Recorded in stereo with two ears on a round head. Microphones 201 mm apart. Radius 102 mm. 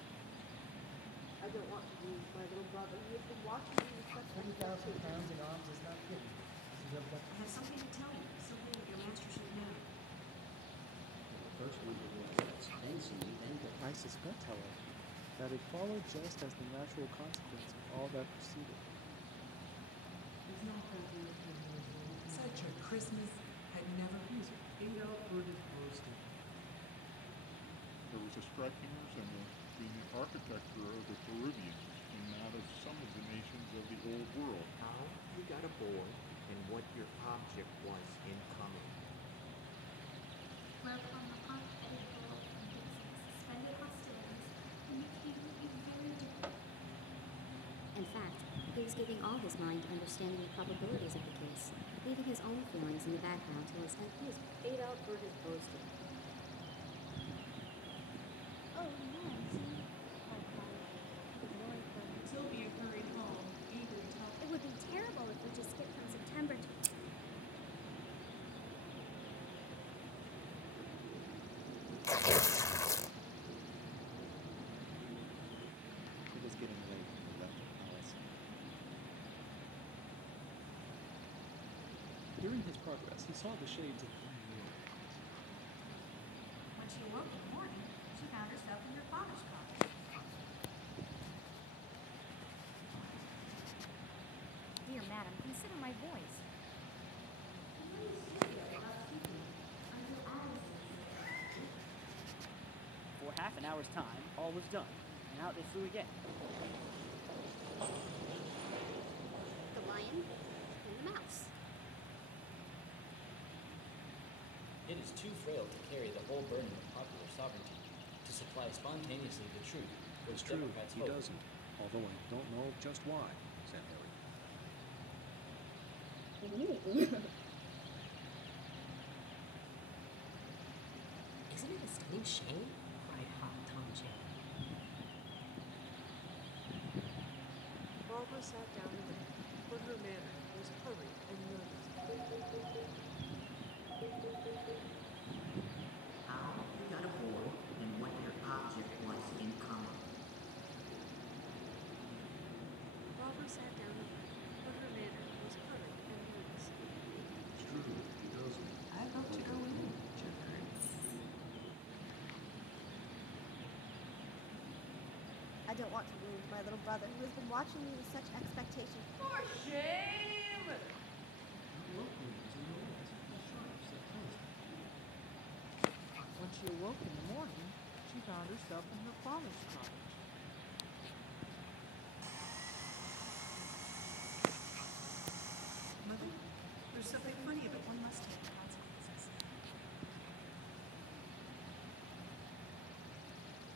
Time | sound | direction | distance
1.4 | a woman speaking | 15° left (ahead or behind) | 2 m
4.3 | a man speaking | 15° right (ahead or behind) | 3.5 m
7.3 | a woman speaking | 85° left | 7 m
11.3 | a man speaking | 25° right (ahead or behind) | 8.5 m
13.8 | a man speaking | 15° right (ahead or behind) | 0.8 m
20.5 | a woman speaking | 30° left (ahead or behind) | 6 m
22.3 | a woman speaking | 75° left (ahead or behind) | 3 m
24.3 | a woman speaking | 75° right (ahead or behind) | 6.5 m
28.1 | a man speaking | 30° left (ahead or behind) | 1.0 m
34.8 | a man speaking | 45° left (ahead or behind) | 1.5 m
40.8 | a woman speaking | 85° left | 7 m
46.4 | a microwave | 10° right (ahead or behind) | 0.5 m
48.0 | a woman speaking | 50° left (ahead or behind) | 1.5 m
54.2 | a woman speaking | 10° right (ahead or behind) | 2.5 m
58.7 | a woman speaking | 20° left (ahead or behind) | 1.3 m
62.3 | a woman speaking | 35° left (ahead or behind) | 6.5 m
64.4 | a woman speaking | 40° left (ahead or behind) | 1.0 m
66.8 | scissors | 80° right | 1.1 m
72.0 | tearing paper | 15° left (ahead or behind) | 1.1 m
76.3 | a man speaking | 35° right (ahead or behind) | 1.3 m
82.4 | a man speaking | 30° right (ahead or behind) | 1.2 m
84.2 | a man speaking | 20° left (ahead or behind) | 5.5 m
86.8 | a woman speaking | 65° left (ahead or behind) | 5 m
92.9 | an explosion | 70° left (ahead or behind) | 3 m
94.9 | a woman speaking | 10° left (ahead or behind) | 0.9 m
97.8 | a woman speaking | 75° left (ahead or behind) | 9.5 m
101.1 | a cat meowing | 45° left (ahead or behind) | 4.5 m
103.1 | a man speaking | 5° right (ahead or behind) | 0.9 m
106.2 | footsteps | 20° right (ahead or behind) | 6 m
109.7 | a woman speaking | 50° right (ahead or behind) | 1.6 m
114.9 | a man speaking | 30° left (ahead or behind) | 3 m
120.2 | a man speaking | 45° right (ahead or behind) | 0.8 m
126.4 | laughter | 35° right (ahead or behind) | 1.1 m
131.5 | a woman speaking | 50° left (ahead or behind) | 2.5 m
138.1 | a woman speaking | centre (ahead or behind) | 2 m
142.0 | a phone ringing | 15° right (ahead or behind) | 6 m
146.3 | a man speaking | 60° left (ahead or behind) | 9.5 m
153.2 | a woman speaking | 50° right (ahead or behind) | 1.9 m
157.4 | a man speaking | 75° right (ahead or behind) | 7 m
158.9 | a woman speaking | 75° left (ahead or behind) | 4.5 m
160.8 | keys jangling | 30° left (ahead or behind) | 2.5 m
165.7 | a woman speaking | 15° left (ahead or behind) | 0.9 m
169.2 | a shout | 5° right (ahead or behind) | 4.5 m
171.7 | a man speaking | 20° left (ahead or behind) | 6 m
176.4 | a woman speaking | 20° left (ahead or behind) | 0.8 m
182.2 | sawing | 10° right (ahead or behind) | 3 m
186.0 | a man speaking | 75° right (ahead or behind) | 9.5 m
187.9 | a woman speaking | 55° right (ahead or behind) | 6 m